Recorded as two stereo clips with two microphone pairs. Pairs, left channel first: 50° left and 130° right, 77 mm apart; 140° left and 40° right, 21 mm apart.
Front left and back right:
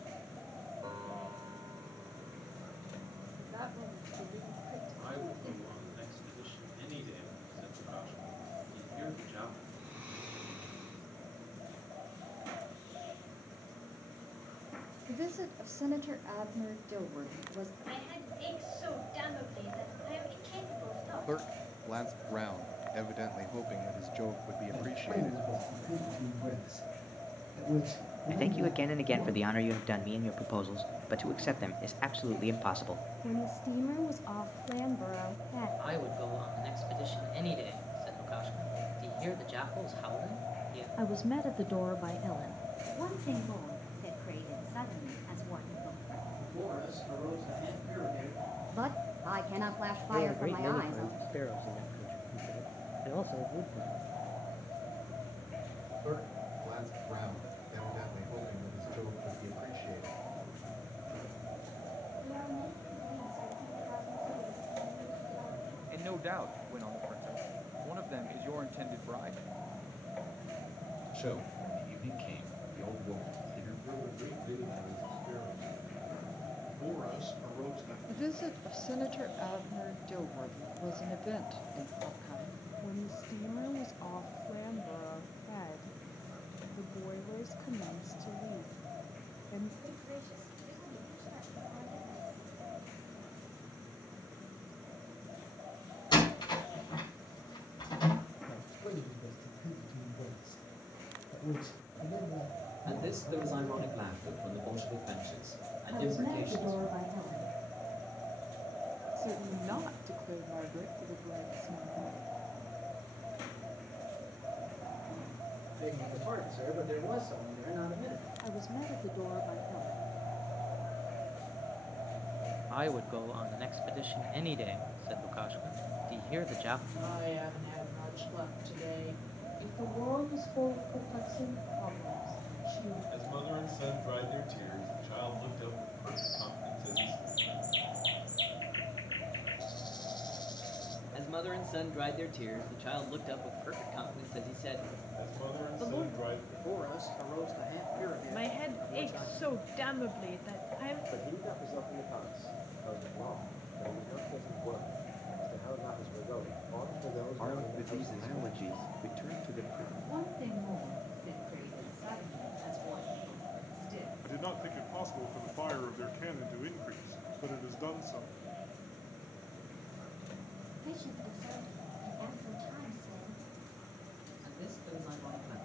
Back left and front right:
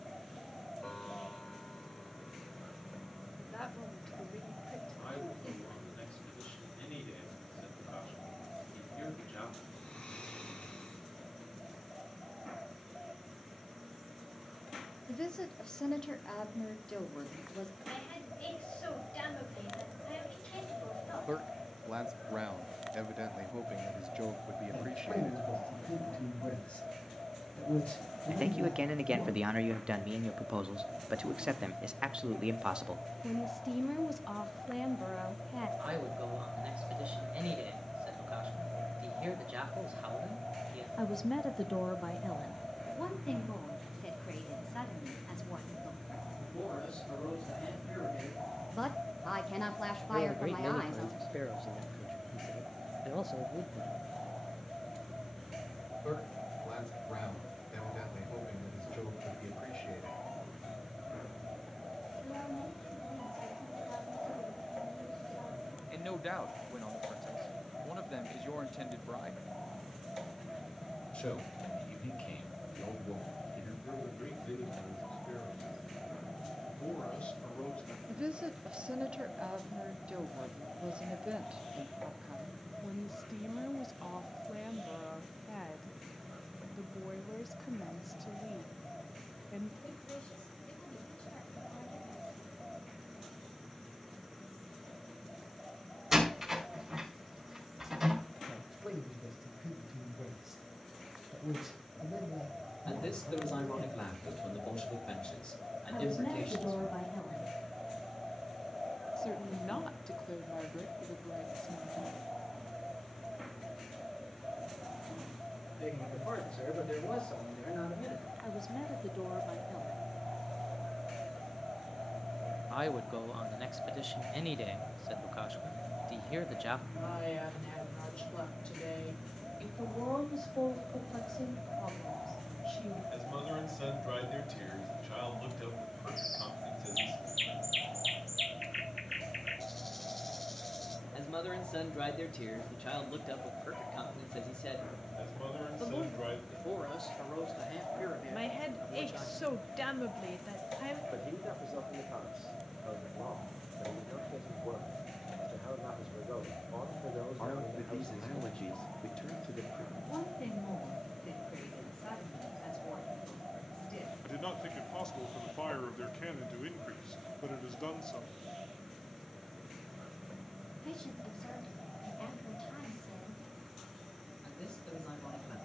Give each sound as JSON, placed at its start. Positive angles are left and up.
{"t": 0.8, "sound": "a piano", "azimuth_deg": -160, "distance_m": 2.0}
{"t": 3.4, "sound": "a woman speaking", "azimuth_deg": -160, "distance_m": 1.7}
{"t": 5.0, "sound": "a man speaking", "azimuth_deg": 160, "distance_m": 6.5}
{"t": 9.7, "sound": "snoring", "azimuth_deg": 160, "distance_m": 4.0}
{"t": 15.1, "sound": "a woman speaking", "azimuth_deg": -175, "distance_m": 1.5}
{"t": 17.8, "sound": "a woman speaking", "azimuth_deg": 145, "distance_m": 5.5}
{"t": 21.3, "sound": "a man speaking", "azimuth_deg": -35, "distance_m": 0.5}
{"t": 24.7, "sound": "a man speaking", "azimuth_deg": 150, "distance_m": 6.5}
{"t": 28.3, "sound": "a man speaking", "azimuth_deg": -20, "distance_m": 0.7}
{"t": 33.2, "sound": "a woman speaking", "azimuth_deg": 65, "distance_m": 1.0}
{"t": 35.8, "sound": "a man speaking", "azimuth_deg": -45, "distance_m": 2.5}
{"t": 41.0, "sound": "a woman speaking", "azimuth_deg": 100, "distance_m": 0.8}
{"t": 42.9, "sound": "a woman speaking", "azimuth_deg": 95, "distance_m": 1.5}
{"t": 46.4, "sound": "a man speaking", "azimuth_deg": 175, "distance_m": 5.5}
{"t": 48.7, "sound": "a woman speaking", "azimuth_deg": -160, "distance_m": 0.8}
{"t": 50.1, "sound": "a man speaking", "azimuth_deg": 70, "distance_m": 0.6}
{"t": 56.0, "sound": "a man speaking", "azimuth_deg": -170, "distance_m": 7.0}
{"t": 62.2, "sound": "a woman speaking", "azimuth_deg": 170, "distance_m": 5.0}
{"t": 65.9, "sound": "a man speaking", "azimuth_deg": -155, "distance_m": 0.6}
{"t": 71.1, "sound": "a man speaking", "azimuth_deg": 125, "distance_m": 2.5}
{"t": 73.8, "sound": "a man speaking", "azimuth_deg": 180, "distance_m": 7.5}
{"t": 76.6, "sound": "a man speaking", "azimuth_deg": 145, "distance_m": 4.0}
{"t": 78.1, "sound": "a woman speaking", "azimuth_deg": -30, "distance_m": 1.0}
{"t": 82.8, "sound": "a woman speaking", "azimuth_deg": 60, "distance_m": 0.7}
{"t": 89.8, "sound": "a woman speaking", "azimuth_deg": 170, "distance_m": 4.5}
{"t": 96.1, "sound": "a door slam", "azimuth_deg": 35, "distance_m": 4.0}
{"t": 98.5, "sound": "a man speaking", "azimuth_deg": 40, "distance_m": 3.0}
{"t": 102.9, "sound": "a man speaking", "azimuth_deg": 175, "distance_m": 5.0}
{"t": 105.9, "sound": "a woman speaking", "azimuth_deg": -175, "distance_m": 5.5}
{"t": 109.2, "sound": "a woman speaking", "azimuth_deg": -170, "distance_m": 1.0}
{"t": 115.8, "sound": "a man speaking", "azimuth_deg": -175, "distance_m": 8.5}
{"t": 118.4, "sound": "a woman speaking", "azimuth_deg": 75, "distance_m": 1.1}
{"t": 122.7, "sound": "a man speaking", "azimuth_deg": -145, "distance_m": 0.6}
{"t": 127.0, "sound": "a woman speaking", "azimuth_deg": 175, "distance_m": 7.5}
{"t": 129.6, "sound": "a woman speaking", "azimuth_deg": 75, "distance_m": 3.5}
{"t": 133.1, "sound": "a man speaking", "azimuth_deg": 55, "distance_m": 3.5}
{"t": 136.2, "sound": "a bird", "azimuth_deg": 65, "distance_m": 0.7}
{"t": 141.1, "sound": "a man speaking", "azimuth_deg": 120, "distance_m": 1.4}
{"t": 145.2, "sound": "a man speaking", "azimuth_deg": 85, "distance_m": 3.0}
{"t": 146.5, "sound": "a man speaking", "azimuth_deg": 80, "distance_m": 1.4}
{"t": 148.3, "sound": "a woman speaking", "azimuth_deg": 75, "distance_m": 1.0}
{"t": 151.1, "sound": "a man speaking", "azimuth_deg": 30, "distance_m": 2.0}
{"t": 157.4, "sound": "a man speaking", "azimuth_deg": 115, "distance_m": 1.7}
{"t": 159.9, "sound": "a woman speaking", "azimuth_deg": 180, "distance_m": 8.0}
{"t": 164.2, "sound": "a man speaking", "azimuth_deg": 95, "distance_m": 1.1}
{"t": 170.8, "sound": "a woman speaking", "azimuth_deg": -165, "distance_m": 5.0}
{"t": 174.4, "sound": "a man speaking", "azimuth_deg": 170, "distance_m": 8.5}